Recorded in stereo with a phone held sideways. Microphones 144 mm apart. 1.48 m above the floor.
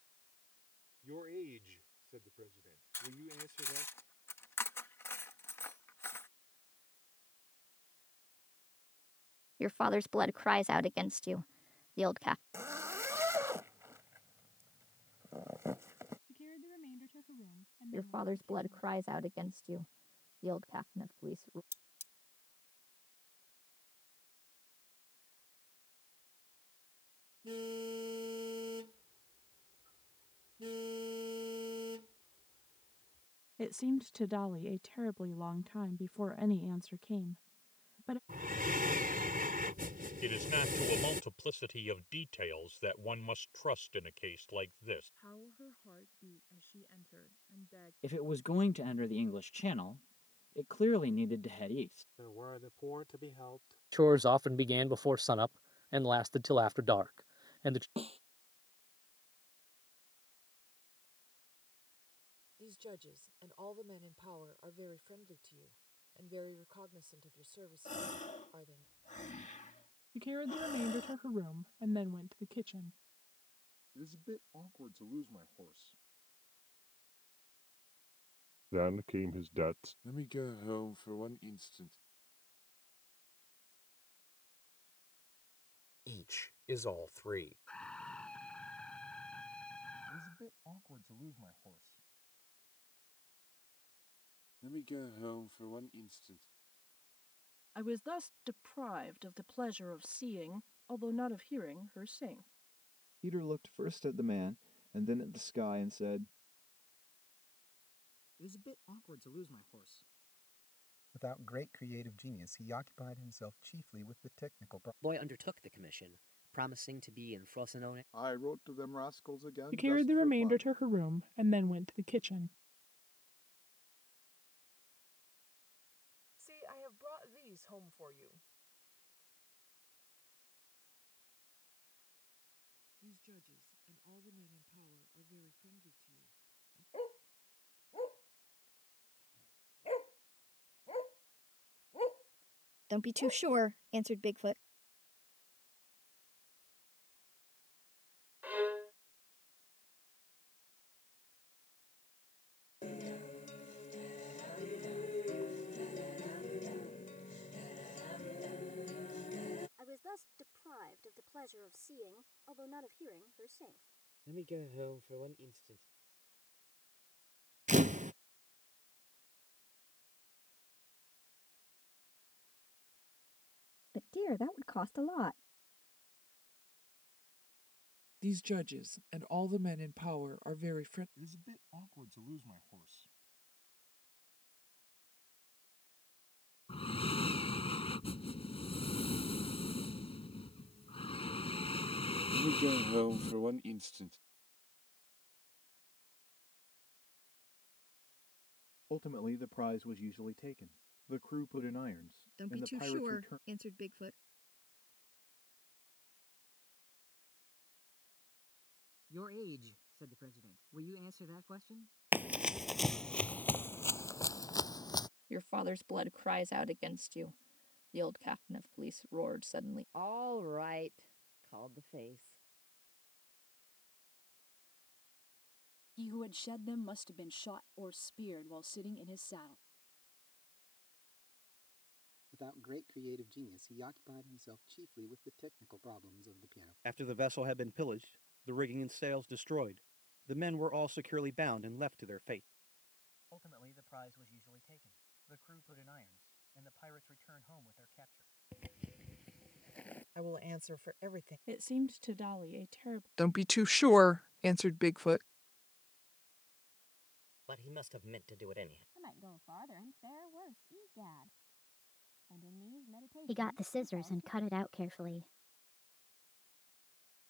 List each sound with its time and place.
1.0 s a man speaking: 80° right
2.9 s cutlery clinking: 15° left (ahead or behind)
9.6 s a woman speaking: 5° right (ahead or behind)
12.5 s a zipper: 20° right (ahead or behind)
16.3 s a woman speaking: 60° left (ahead or behind)
17.9 s a woman speaking: 30° right (ahead or behind)
21.7 s cutlery clinking: 15° right (ahead or behind)
27.4 s a phone buzzing: 35° right (ahead or behind)
33.6 s a woman speaking: 5° right (ahead or behind)
38.3 s breathing: 80° right
40.2 s a man speaking: 65° left (ahead or behind)
45.2 s a woman speaking: 15° left (ahead or behind)
48.0 s a man speaking: 50° left (ahead or behind)
52.2 s a man speaking: 35° left (ahead or behind)
53.9 s a man speaking: 25° right (ahead or behind)
58.0 s a snare drum: 45° right (ahead or behind)
62.6 s a woman speaking: 35° right (ahead or behind)
67.8 s a gasp: 55° left (ahead or behind)
70.2 s a woman speaking: 40° right (ahead or behind)
74.0 s a man speaking: 40° right (ahead or behind)
78.7 s a man speaking: 45° right (ahead or behind)
80.0 s a man speaking: 30° left (ahead or behind)
86.1 s a man speaking: 20° left (ahead or behind)
87.7 s a scream: 5° left (ahead or behind)
90.1 s a man speaking: 20° right (ahead or behind)
94.6 s a man speaking: 35° left (ahead or behind)
97.8 s a woman speaking: 10° right (ahead or behind)
103.2 s a man speaking: 60° right (ahead or behind)
108.4 s a man speaking: 40° left (ahead or behind)
111.1 s a man speaking: 15° left (ahead or behind)
115.0 s a man speaking: 80° right
118.1 s a man speaking: 30° left (ahead or behind)
119.7 s a woman speaking: 60° right (ahead or behind)
126.4 s a woman speaking: 20° right (ahead or behind)
133.0 s a woman speaking: 75° right (ahead or behind)
136.9 s a dog barking: 45° left (ahead or behind)
142.9 s a woman speaking: 50° right (ahead or behind)
148.4 s a violin: 10° right (ahead or behind)
152.8 s a guitar: 60° left (ahead or behind)
159.8 s a woman speaking: 20° right (ahead or behind)
164.3 s a man speaking: 60° right (ahead or behind)
167.7 s a camera shutter: 60° right (ahead or behind)
173.9 s a woman speaking: 35° left (ahead or behind)
178.2 s a woman speaking: 70° right (ahead or behind)
181.2 s a man speaking: 55° right (ahead or behind)
186.7 s breathing: 40° left (ahead or behind)
192.3 s a man speaking: 50° right (ahead or behind)
198.9 s a man speaking: 80° left
202.4 s a woman speaking: 80° right
209.1 s a man speaking: 25° right (ahead or behind)
212.1 s running footsteps: 15° right (ahead or behind); by 215.1 s 30° left (ahead or behind)
215.3 s a woman speaking: 65° right (ahead or behind)
219.9 s a woman speaking: 65° right (ahead or behind)
226.0 s a woman speaking: 35° left (ahead or behind)
232.3 s a man speaking: 35° right (ahead or behind)
236.8 s a man speaking: 65° right (ahead or behind)
243.3 s a man speaking: 20° left (ahead or behind)
248.5 s footsteps: 15° right (ahead or behind); by 250.1 s 15° left (ahead or behind)
250.2 s a woman speaking: 80° right
251.5 s a woman speaking: 70° right (ahead or behind)
253.2 s a woman speaking: centre (ahead or behind)
257.5 s a man speaking: 70° right (ahead or behind)
258.9 s a woman speaking: 25° right (ahead or behind)
263.3 s a woman speaking: centre (ahead or behind)